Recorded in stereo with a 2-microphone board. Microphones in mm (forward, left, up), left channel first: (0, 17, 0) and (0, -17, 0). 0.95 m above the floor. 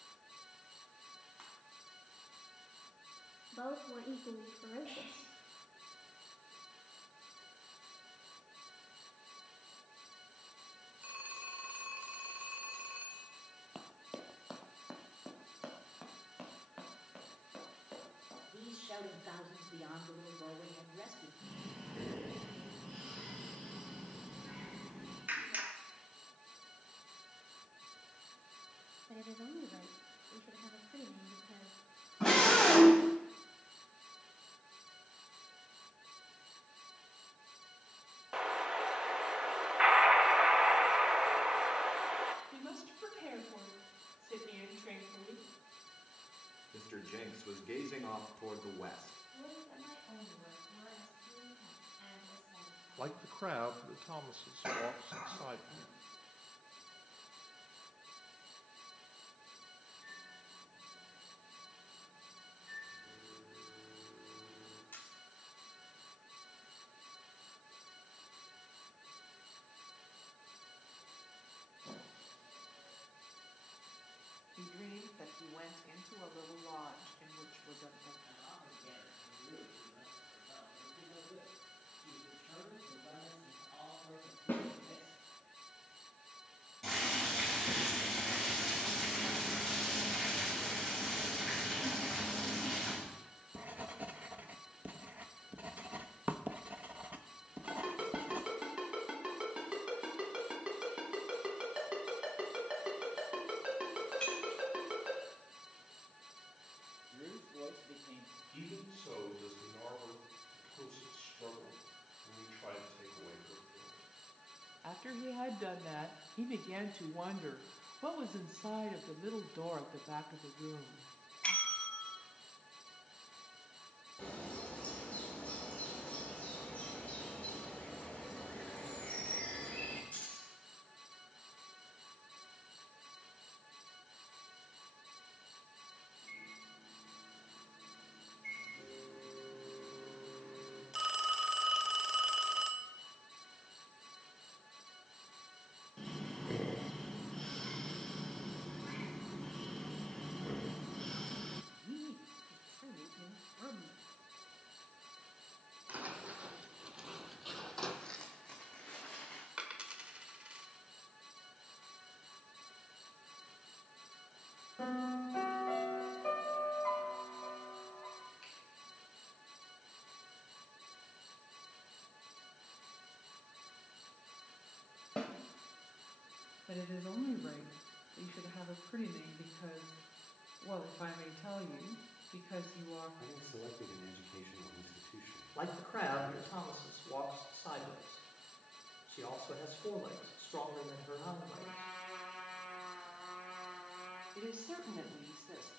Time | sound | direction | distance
1.4 | crushing | 15° right (ahead or behind) | 3.5 m
3.5 | a woman speaking | 35° left (ahead or behind) | 1.4 m
4.8 | whispering | 5° right (ahead or behind) | 3 m
11.0 | a phone ringing | 50° right (ahead or behind) | 1.7 m
13.8 | running footsteps | 5° left (ahead or behind) | 1.0 m
18.5 | a man speaking | 35° right (ahead or behind) | 2.5 m
21.4 | breathing | 10° right (ahead or behind) | 6 m
25.3 | a clap | 70° right (ahead or behind) | 1.6 m
29.1 | a woman speaking | 65° right (ahead or behind) | 1.4 m
32.2 | a scream | 20° left (ahead or behind) | 6.5 m
38.3 | an explosion | 20° right (ahead or behind) | 1.2 m
42.5 | a woman speaking | 15° right (ahead or behind) | 5.5 m
46.7 | a man speaking | 25° left (ahead or behind) | 2 m
49.3 | a woman speaking | 20° left (ahead or behind) | 7 m
53.0 | a man speaking | 40° right (ahead or behind) | 0.8 m
54.6 | a cough | 30° right (ahead or behind) | 5.5 m
60.0 | a microwave | centre (ahead or behind) | 2.5 m
64.9 | a camera shutter | 80° left | 1.7 m
71.8 | a squeak | centre (ahead or behind) | 3 m
74.6 | a woman speaking | 30° left (ahead or behind) | 1.6 m
78.2 | a man speaking | 30° left (ahead or behind) | 7 m
84.5 | a snare drum | 85° left | 4 m
86.8 | boiling | 5° left (ahead or behind) | 6.5 m
93.0 | writing | 55° right (ahead or behind) | 0.8 m
97.7 | a ringtone | 30° right (ahead or behind) | 4 m
104.2 | breaking glass | 30° left (ahead or behind) | 4.5 m
107.1 | a man speaking | 65° right (ahead or behind) | 1.5 m
108.5 | a man speaking | 20° left (ahead or behind) | 5.5 m
114.8 | a woman speaking | 30° right (ahead or behind) | 1.1 m
121.4 | a bell | 35° left (ahead or behind) | 1.3 m
124.2 | a bird | 45° left (ahead or behind) | 3 m
130.1 | keys jangling | 50° left (ahead or behind) | 4 m
136.2 | a microwave | 10° left (ahead or behind) | 9 m
140.9 | a phone ringing | 15° right (ahead or behind) | 0.7 m
146.0 | breathing | 15° left (ahead or behind) | 0.6 m
151.7 | a man speaking | 75° right (ahead or behind) | 1.2 m
155.9 | footsteps | 50° right (ahead or behind) | 1.8 m
159.6 | a dropped coin | 35° right (ahead or behind) | 1.4 m
164.8 | a piano | 60° left (ahead or behind) | 4 m
168.4 | a finger snap | 5° left (ahead or behind) | 6 m
175.2 | a snare drum | 30° left (ahead or behind) | 1.9 m
176.7 | a woman speaking | 50° left (ahead or behind) | 1.7 m
183.2 | a man speaking | 80° left | 2.5 m
185.6 | a man speaking | 80° left | 2.5 m
191.5 | a trumpet | 10° left (ahead or behind) | 4 m
194.3 | a woman speaking | 40° right (ahead or behind) | 1.8 m